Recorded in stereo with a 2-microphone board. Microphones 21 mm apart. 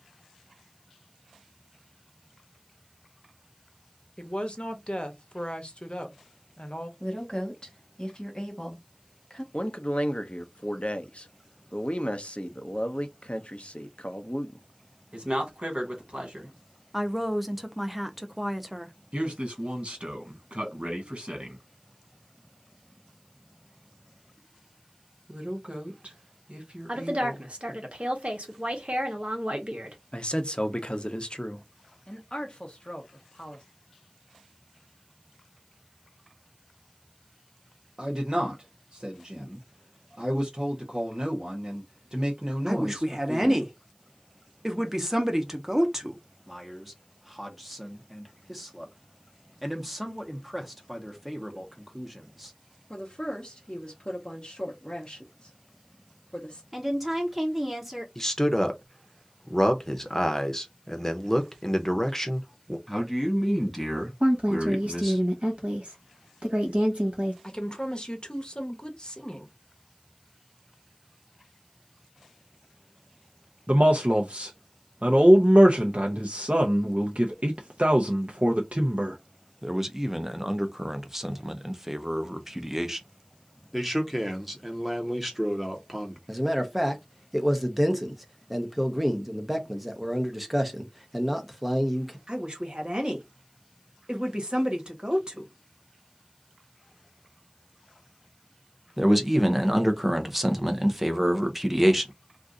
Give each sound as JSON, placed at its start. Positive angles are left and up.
{"t": 4.2, "sound": "a woman speaking", "side_deg": 60, "distance_m": 0.8}
{"t": 7.0, "sound": "a woman speaking", "side_deg": 35, "distance_m": 1.2}
{"t": 9.5, "sound": "a man speaking", "side_deg": 65, "distance_m": 0.6}
{"t": 15.1, "sound": "a man speaking", "side_deg": -65, "distance_m": 1.6}
{"t": 16.9, "sound": "a woman speaking", "side_deg": -5, "distance_m": 0.5}
{"t": 19.1, "sound": "a man speaking", "side_deg": -70, "distance_m": 1.7}
{"t": 25.3, "sound": "a woman speaking", "side_deg": -70, "distance_m": 1.5}
{"t": 26.9, "sound": "a woman speaking", "side_deg": -75, "distance_m": 1.0}
{"t": 30.1, "sound": "a man speaking", "side_deg": 55, "distance_m": 0.7}
{"t": 32.1, "sound": "a man speaking", "side_deg": 45, "distance_m": 0.7}
{"t": 38.0, "sound": "a man speaking", "side_deg": -40, "distance_m": 0.8}
{"t": 42.7, "sound": "a woman speaking", "side_deg": -15, "distance_m": 0.8}
{"t": 46.5, "sound": "a man speaking", "side_deg": -10, "distance_m": 1.0}
{"t": 52.9, "sound": "a woman speaking", "side_deg": 45, "distance_m": 0.8}
{"t": 56.7, "sound": "a woman speaking", "side_deg": -5, "distance_m": 1.2}
{"t": 58.1, "sound": "a man speaking", "side_deg": 25, "distance_m": 0.7}
{"t": 62.9, "sound": "a man speaking", "side_deg": 0, "distance_m": 1.6}
{"t": 64.2, "sound": "a woman speaking", "side_deg": -65, "distance_m": 1.2}
{"t": 67.4, "sound": "a woman speaking", "side_deg": 40, "distance_m": 0.9}
{"t": 73.7, "sound": "a man speaking", "side_deg": -80, "distance_m": 0.6}
{"t": 79.6, "sound": "a man speaking", "side_deg": -15, "distance_m": 0.5}
{"t": 83.7, "sound": "a man speaking", "side_deg": -10, "distance_m": 1.1}
{"t": 86.3, "sound": "a man speaking", "side_deg": -10, "distance_m": 0.7}
{"t": 92.3, "sound": "a woman speaking", "side_deg": -50, "distance_m": 1.2}
{"t": 99.0, "sound": "a man speaking", "side_deg": -10, "distance_m": 0.6}